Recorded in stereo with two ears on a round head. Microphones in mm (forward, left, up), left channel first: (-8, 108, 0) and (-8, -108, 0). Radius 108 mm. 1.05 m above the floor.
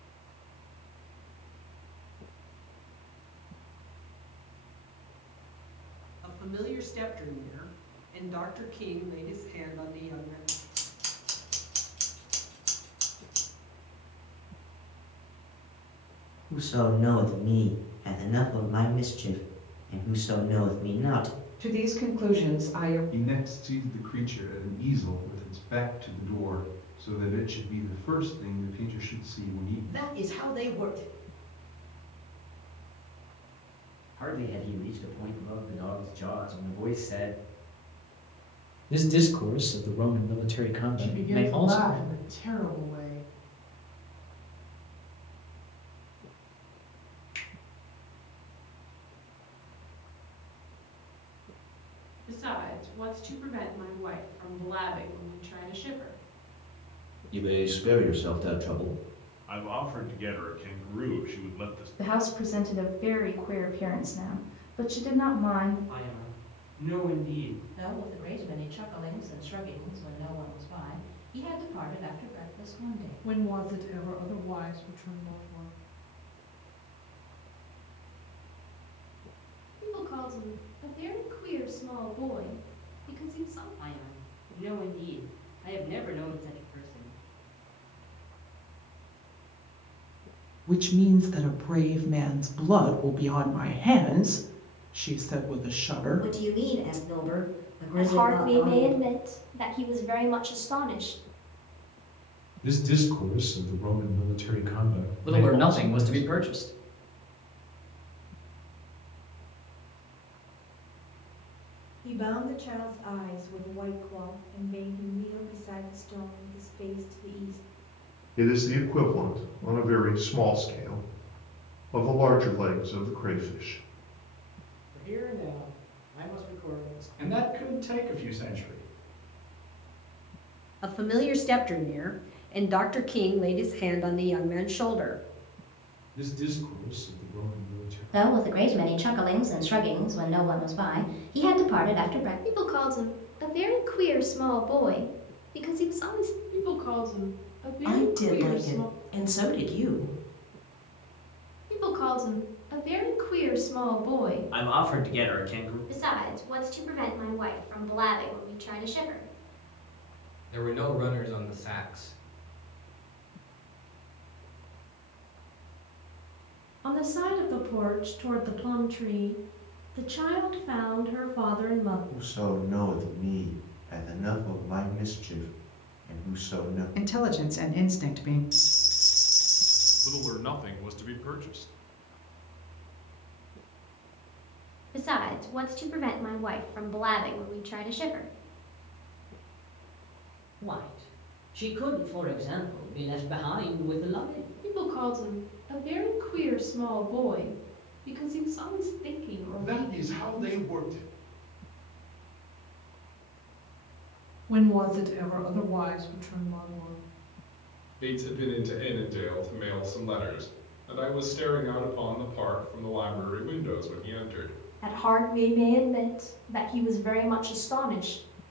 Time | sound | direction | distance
6.2 | a woman speaking | 75° right (ahead or behind) | 0.9 m
10.5 | scissors | 25° right (ahead or behind) | 1.0 m
16.5 | a man speaking | 60° left (ahead or behind) | 1.4 m
21.6 | a woman speaking | 15° right (ahead or behind) | 0.7 m
23.1 | a man speaking | 75° left (ahead or behind) | 0.9 m
29.9 | a man speaking | 40° right (ahead or behind) | 0.9 m
34.2 | a man speaking | 60° left (ahead or behind) | 1.4 m
38.9 | a man speaking | 25° left (ahead or behind) | 0.7 m
41.0 | a woman speaking | 60° left (ahead or behind) | 1.4 m
47.4 | a finger snap | 50° left (ahead or behind) | 1.4 m
52.3 | a woman speaking | 50° right (ahead or behind) | 1.3 m
57.3 | a man speaking | 20° right (ahead or behind) | 0.9 m
59.5 | a man speaking | 5° right (ahead or behind) | 0.7 m
62.0 | a woman speaking | 25° left (ahead or behind) | 0.7 m
65.9 | a man speaking | 65° right (ahead or behind) | 1.3 m
67.8 | a woman speaking | 40° right (ahead or behind) | 1.9 m
73.2 | a woman speaking | 45° left (ahead or behind) | 0.5 m
79.8 | a woman speaking | 30° left (ahead or behind) | 1.0 m
83.8 | a man speaking | 30° left (ahead or behind) | 1.1 m
90.7 | a woman speaking | 5° right (ahead or behind) | 0.6 m
96.2 | a woman speaking | 45° left (ahead or behind) | 1.7 m
98.0 | a woman speaking | 25° right (ahead or behind) | 0.7 m
102.6 | a man speaking | 80° left | 1.3 m
105.2 | a man speaking | centre (ahead or behind) | 0.9 m
112.0 | a woman speaking | 25° left (ahead or behind) | 1.2 m
118.4 | a man speaking | 20° left (ahead or behind) | 0.6 m
124.9 | a man speaking | 40° right (ahead or behind) | 1.0 m
127.2 | a man speaking | 40° right (ahead or behind) | 1.5 m
130.8 | a woman speaking | 5° left (ahead or behind) | 0.6 m
136.2 | a man speaking | 50° right (ahead or behind) | 1.7 m
138.1 | a woman speaking | 50° right (ahead or behind) | 0.9 m
142.4 | a woman speaking | 35° left (ahead or behind) | 0.6 m
146.5 | a woman speaking | 55° left (ahead or behind) | 1.2 m
147.8 | a woman speaking | 70° left (ahead or behind) | 0.9 m
151.7 | a woman speaking | 70° left (ahead or behind) | 1.0 m
154.5 | a man speaking | 70° left (ahead or behind) | 0.9 m
155.9 | a woman speaking | 60° right (ahead or behind) | 1.1 m
160.5 | a man speaking | 70° left (ahead or behind) | 1.3 m
166.8 | a woman speaking | 55° right (ahead or behind) | 0.5 m
172.1 | a man speaking | 10° left (ahead or behind) | 1.3 m
176.9 | a man speaking | 45° left (ahead or behind) | 0.5 m
178.5 | a bell | 5° right (ahead or behind) | 0.8 m
180.0 | a man speaking | 55° left (ahead or behind) | 0.6 m
184.9 | a woman speaking | 5° left (ahead or behind) | 0.7 m
190.6 | a man speaking | 25° right (ahead or behind) | 0.8 m
194.6 | a woman speaking | 25° right (ahead or behind) | 1.6 m
199.6 | a man speaking | 40° right (ahead or behind) | 1.5 m
204.5 | a woman speaking | 65° right (ahead or behind) | 1.0 m
208.0 | a man speaking | 50° left (ahead or behind) | 1.0 m
214.8 | a woman speaking | 10° left (ahead or behind) | 1.0 m